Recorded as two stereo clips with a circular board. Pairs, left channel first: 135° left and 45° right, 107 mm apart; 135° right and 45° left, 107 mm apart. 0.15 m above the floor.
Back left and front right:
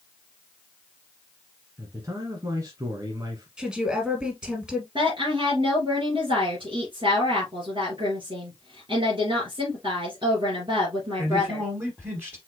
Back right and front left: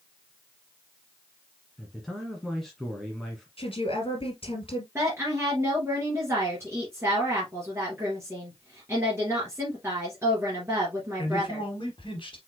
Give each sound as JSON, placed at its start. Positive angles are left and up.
{"t": 1.8, "sound": "a man speaking", "azimuth_deg": -50, "distance_m": 1.5}
{"t": 3.6, "sound": "a woman speaking", "azimuth_deg": -125, "distance_m": 2.5}
{"t": 5.0, "sound": "a woman speaking", "azimuth_deg": -20, "distance_m": 3.0}
{"t": 11.2, "sound": "a man speaking", "azimuth_deg": -110, "distance_m": 2.5}